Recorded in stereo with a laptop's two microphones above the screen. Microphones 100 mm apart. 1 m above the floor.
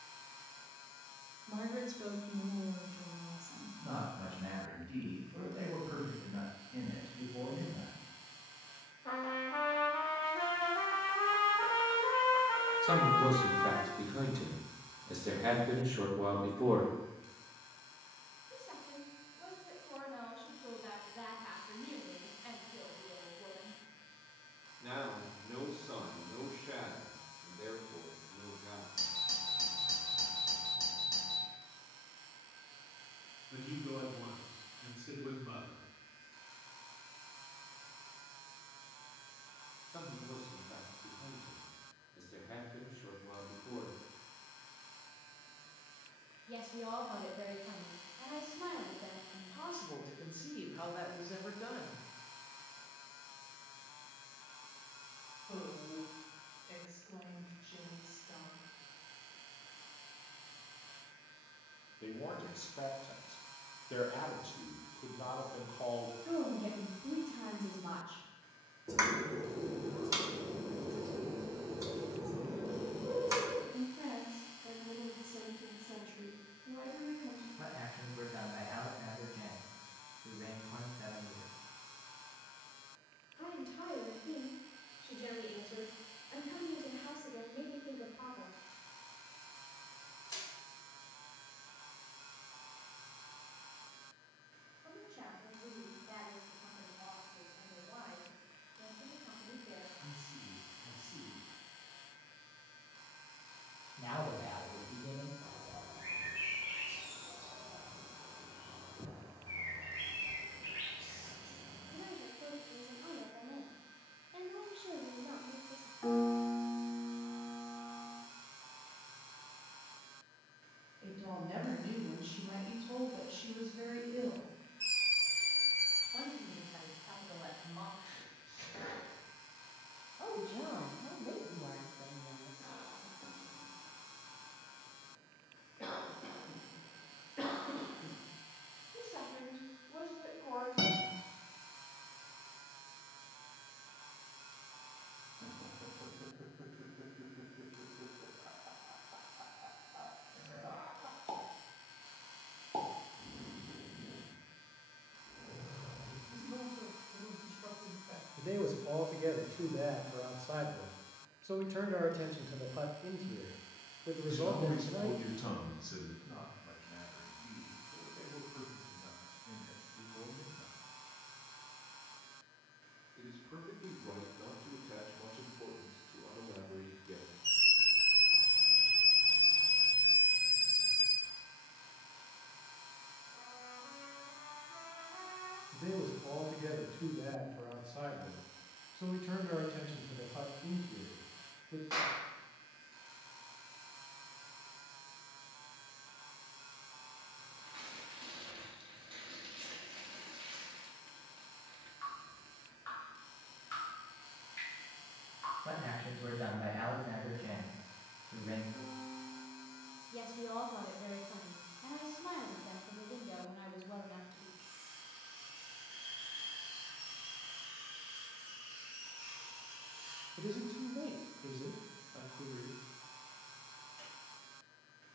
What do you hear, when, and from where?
1.5 s a woman speaking: 40° right (ahead or behind), 0.7 m
3.8 s a man speaking: 55° right (ahead or behind), 1.8 m
9.1 s a trumpet: 45° left (ahead or behind), 0.5 m
12.8 s a man speaking: 40° right (ahead or behind), 0.8 m
18.5 s a woman speaking: centre (ahead or behind), 0.8 m
24.8 s a man speaking: 25° right (ahead or behind), 1.3 m
29.0 s a doorbell: 40° left (ahead or behind), 1.0 m
33.5 s a man speaking: 75° right (ahead or behind), 1.6 m
39.9 s a man speaking: 35° left (ahead or behind), 0.9 m
46.5 s a woman speaking: 50° right (ahead or behind), 1.1 m
49.3 s a woman speaking: 15° left (ahead or behind), 0.6 m
55.5 s a woman speaking: 75° left (ahead or behind), 1.8 m
62.0 s a man speaking: 70° left (ahead or behind), 0.6 m
66.2 s a woman speaking: 75° right (ahead or behind), 1.6 m
68.9 s a pop: 35° right (ahead or behind), 0.5 m
73.7 s a woman speaking: 60° right (ahead or behind), 1.2 m
77.6 s a man speaking: 50° right (ahead or behind), 1.3 m
83.4 s a woman speaking: 60° left (ahead or behind), 1.1 m
90.3 s crushing: 45° left (ahead or behind), 1.1 m
94.8 s a woman speaking: 45° right (ahead or behind), 1.5 m
100.0 s a man speaking: 25° left (ahead or behind), 1.3 m
104.0 s a man speaking: 75° left (ahead or behind), 1.2 m
105.4 s a bird: 80° right, 1.9 m
111.9 s a woman speaking: 70° right (ahead or behind), 0.6 m
116.0 s a piano: 30° left (ahead or behind), 0.6 m
121.0 s a woman speaking: 60° right (ahead or behind), 1.4 m
124.8 s a scream: 80° right, 1.2 m
126.1 s a woman speaking: 15° right (ahead or behind), 1.2 m
128.0 s chopping: 80° left, 1.8 m
130.2 s a woman speaking: 50° left (ahead or behind), 0.7 m
132.6 s a cough: 10° left (ahead or behind), 0.6 m
138.9 s a woman speaking: 65° left (ahead or behind), 1.4 m
140.8 s a guitar: 35° left (ahead or behind), 0.6 m
145.4 s laughter: 50° right (ahead or behind), 0.6 m
151.3 s a pop: 75° right (ahead or behind), 0.7 m
153.2 s a zipper: 45° left (ahead or behind), 1.1 m
156.3 s a man speaking: 45° right (ahead or behind), 1.7 m
158.4 s a man speaking: 30° right (ahead or behind), 0.6 m
164.3 s a man speaking: 45° left (ahead or behind), 0.9 m
166.2 s a man speaking: 25° left (ahead or behind), 1.0 m
173.2 s a man speaking: 30° right (ahead or behind), 0.7 m
177.4 s a scream: 30° left (ahead or behind), 1.9 m
183.3 s a trumpet: 55° right (ahead or behind), 0.8 m
185.7 s a man speaking: 10° right (ahead or behind), 0.9 m
191.9 s a clap: 40° right (ahead or behind), 0.9 m
197.4 s tearing paper: 55° right (ahead or behind), 0.6 m
202.0 s dripping: 25° left (ahead or behind), 1.8 m
205.7 s a man speaking: 45° right (ahead or behind), 1.1 m
208.7 s a piano: 65° left (ahead or behind), 1.8 m
210.1 s a woman speaking: 45° left (ahead or behind), 0.6 m
214.6 s cutlery clinking: 75° right (ahead or behind), 1.5 m
220.4 s a woman speaking: 55° right (ahead or behind), 0.5 m
224.0 s a squeak: 35° left (ahead or behind), 1.4 m